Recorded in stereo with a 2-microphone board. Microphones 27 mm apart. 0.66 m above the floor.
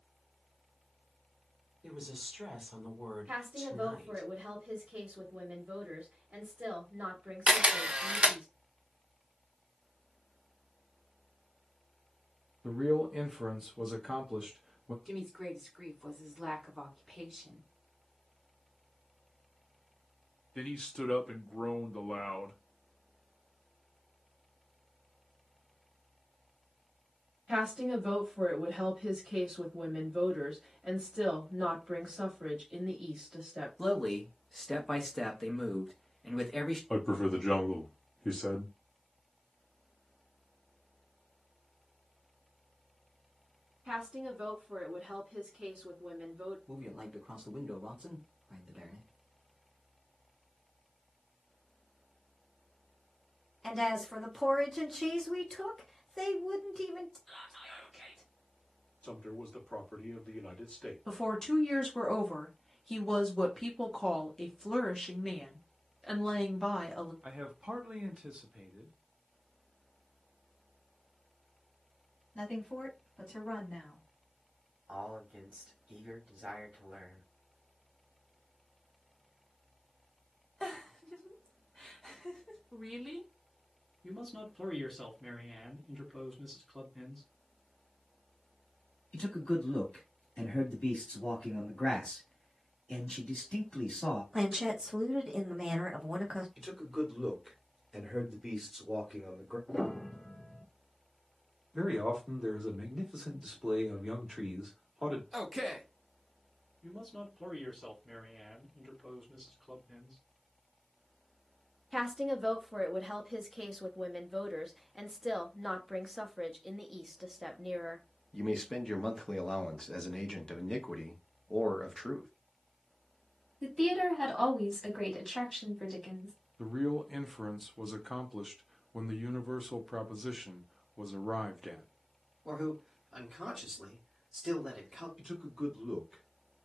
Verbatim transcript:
There was a stress on the word Casting tonight. A vote for it would help his case with women voters and still not bring support. The real inference was accomplished when Jimmy's greatest grief was his lack of occupation. Then he stood up and groaned aloud. Casting a vote for it would help his case with women voters and still not bring suffrage in the East a step. Slowly, step by step, they moved, and with every... I prefer the jungle, he said. Casting a vote for it would help his case with women vote. Move your light across the window, Watson, cried the baronet. And as for the porridge and cheese we took, they wouldn't even... Sumter was the property of the United States. Before two years were over, he was what people call a flourishing man, and laying by a... I have partly anticipated. Nothing for it but to run now. All against eager desire to learn. Really? You must not flurry yourself, Marianne, interposed Missus Clubpins. She took a good look and heard the beasts walking on the grass, and she distinctly saw... Planchette saluted in the manner of one accustomed... She took a good look and heard the beasts walking on the grass. Very often there is a magnificent display of young trees potted... Okay! You must not flurry yourself, Marianne, interposed Missus Clubpins. Casting a vote for it would help his case with women voters and still not bring suffrage in the East a step nearer. You may spend your monthly allowance as an agent of iniquity or of truth. The theater had always a great attraction for Dickens. The real inference was accomplished when the universal proposition was arrived at. Or who, unconsciously, still let it come. He took a good look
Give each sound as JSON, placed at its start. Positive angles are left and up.
{"t": 1.8, "sound": "a woman speaking", "side_deg": -20, "distance_m": 1.7}
{"t": 3.3, "sound": "a woman speaking", "side_deg": -60, "distance_m": 1.4}
{"t": 7.5, "sound": "a camera shutter", "side_deg": -45, "distance_m": 0.5}
{"t": 12.6, "sound": "a man speaking", "side_deg": -20, "distance_m": 0.8}
{"t": 15.1, "sound": "a woman speaking", "side_deg": -10, "distance_m": 1.7}
{"t": 20.6, "sound": "a man speaking", "side_deg": 40, "distance_m": 0.7}
{"t": 27.5, "sound": "a woman speaking", "side_deg": -35, "distance_m": 1.7}
{"t": 33.8, "sound": "a man speaking", "side_deg": 15, "distance_m": 0.9}
{"t": 36.9, "sound": "a man speaking", "side_deg": 20, "distance_m": 0.7}
{"t": 43.9, "sound": "a woman speaking", "side_deg": -50, "distance_m": 1.6}
{"t": 46.7, "sound": "a man speaking", "side_deg": -40, "distance_m": 1.4}
{"t": 53.6, "sound": "a woman speaking", "side_deg": 15, "distance_m": 1.0}
{"t": 57.3, "sound": "whispering", "side_deg": 5, "distance_m": 1.1}
{"t": 59.0, "sound": "a man speaking", "side_deg": 50, "distance_m": 1.0}
{"t": 61.1, "sound": "a woman speaking", "side_deg": 20, "distance_m": 1.0}
{"t": 67.2, "sound": "a man speaking", "side_deg": -45, "distance_m": 0.6}
{"t": 72.3, "sound": "a woman speaking", "side_deg": 55, "distance_m": 1.7}
{"t": 74.9, "sound": "a man speaking", "side_deg": -55, "distance_m": 1.8}
{"t": 80.6, "sound": "a giggle", "side_deg": 30, "distance_m": 1.1}
{"t": 82.7, "sound": "a woman speaking", "side_deg": -5, "distance_m": 0.9}
{"t": 84.0, "sound": "a man speaking", "side_deg": 0, "distance_m": 1.5}
{"t": 89.1, "sound": "a man speaking", "side_deg": 40, "distance_m": 1.5}
{"t": 94.3, "sound": "a woman speaking", "side_deg": -30, "distance_m": 0.8}
{"t": 96.6, "sound": "a man speaking", "side_deg": -20, "distance_m": 1.4}
{"t": 99.7, "sound": "a piano", "side_deg": 20, "distance_m": 1.2}
{"t": 101.7, "sound": "a man speaking", "side_deg": -25, "distance_m": 1.5}
{"t": 105.3, "sound": "a man speaking", "side_deg": -15, "distance_m": 0.8}
{"t": 106.8, "sound": "a man speaking", "side_deg": -10, "distance_m": 1.8}
{"t": 111.9, "sound": "a woman speaking", "side_deg": -15, "distance_m": 0.7}
{"t": 118.3, "sound": "a man speaking", "side_deg": 25, "distance_m": 0.7}
{"t": 123.6, "sound": "a woman speaking", "side_deg": 0, "distance_m": 1.5}
{"t": 126.6, "sound": "a man speaking", "side_deg": -10, "distance_m": 0.7}
{"t": 132.4, "sound": "a man speaking", "side_deg": -10, "distance_m": 1.4}
{"t": 135.2, "sound": "a man speaking", "side_deg": -30, "distance_m": 1.5}